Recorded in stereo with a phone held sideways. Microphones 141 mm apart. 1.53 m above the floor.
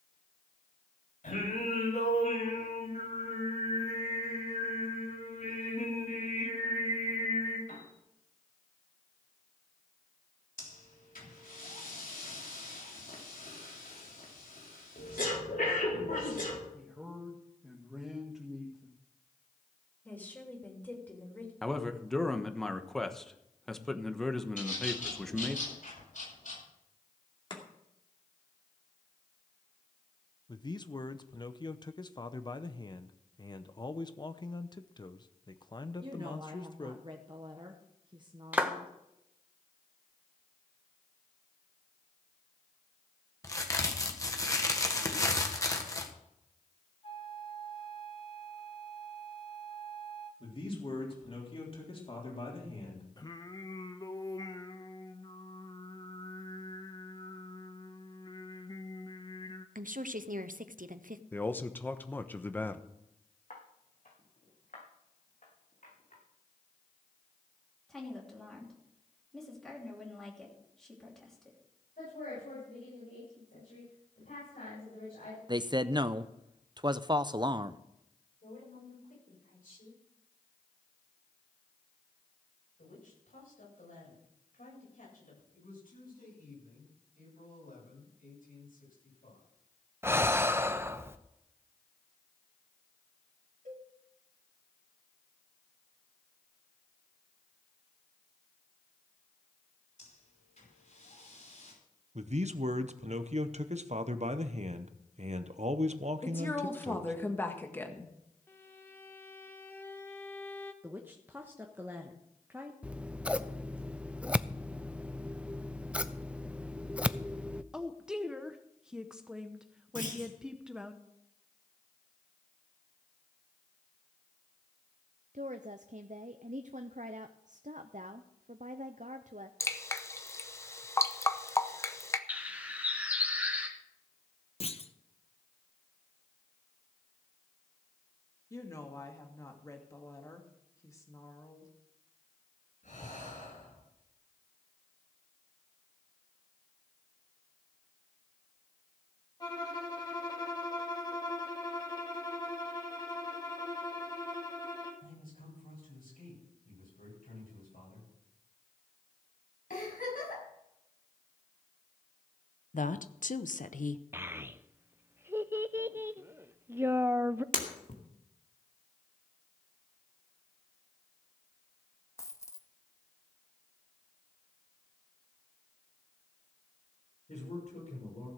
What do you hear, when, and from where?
1.2 s singing: 70° left (ahead or behind), 9 m
7.7 s a piano: 75° left (ahead or behind), 6.5 m
10.6 s breathing: 80° left, 3.5 m
16.7 s a man speaking: 5° right (ahead or behind), 1.7 m
20.1 s a woman speaking: 10° left (ahead or behind), 3.5 m
21.6 s a man speaking: 5° left (ahead or behind), 1.1 m
24.6 s a bird: 70° left (ahead or behind), 9 m
27.5 s chopping: 35° left (ahead or behind), 2.5 m
30.5 s a man speaking: 30° left (ahead or behind), 0.8 m
36.0 s a woman speaking: 35° right (ahead or behind), 1.1 m
38.5 s a clap: 10° right (ahead or behind), 1.3 m
43.4 s a crack: 25° left (ahead or behind), 1.5 m
47.0 s a flute: 45° left (ahead or behind), 4 m
50.4 s a man speaking: 40° left (ahead or behind), 3.5 m
53.2 s singing: 30° left (ahead or behind), 0.9 m
59.8 s a woman speaking: 75° right (ahead or behind), 0.8 m
61.3 s a man speaking: 15° left (ahead or behind), 0.9 m
63.5 s footsteps: 65° left (ahead or behind), 4.5 m
67.9 s a woman speaking: 5° left (ahead or behind), 3 m
72.0 s a woman speaking: 85° left, 7.5 m
75.5 s a man speaking: 30° right (ahead or behind), 0.6 m
78.4 s a woman speaking: 75° left (ahead or behind), 6.5 m
82.8 s a woman speaking: 75° left (ahead or behind), 8.5 m
85.5 s a man speaking: 80° left, 9.5 m
90.0 s breathing: 15° right (ahead or behind), 0.6 m
93.7 s a cowbell: 65° right (ahead or behind), 2.5 m
100.0 s breathing: 60° left (ahead or behind), 5 m
102.2 s a man speaking: 55° right (ahead or behind), 0.9 m
106.2 s a woman speaking: 15° left (ahead or behind), 1.5 m
108.5 s a violin: 15° left (ahead or behind), 1.0 m
110.8 s a woman speaking: 15° right (ahead or behind), 1.0 m
112.8 s scissors: 10° right (ahead or behind), 0.6 m
117.7 s a woman speaking: 5° right (ahead or behind), 0.8 m
120.0 s a clunk: 70° left (ahead or behind), 6.5 m
125.3 s a woman speaking: 60° right (ahead or behind), 0.6 m
129.6 s dripping: 20° left (ahead or behind), 0.8 m
132.3 s a bird: 10° right (ahead or behind), 2.5 m
134.6 s a clunk: 45° left (ahead or behind), 0.7 m
138.5 s a woman speaking: 25° left (ahead or behind), 1.9 m
142.8 s breathing: 65° left (ahead or behind), 9 m
149.4 s a violin: 30° left (ahead or behind), 2.5 m
155.0 s a man speaking: 90° left, 10 m
159.7 s a giggle: 80° left, 6.5 m
162.7 s a woman speaking: 65° left (ahead or behind), 0.7 m
164.1 s a child speaking: 15° right (ahead or behind), 0.5 m
167.5 s breaking glass: 65° left (ahead or behind), 2.5 m
172.2 s a dropped coin: 20° left (ahead or behind), 0.9 m
177.3 s a man speaking: 60° left (ahead or behind), 6.5 m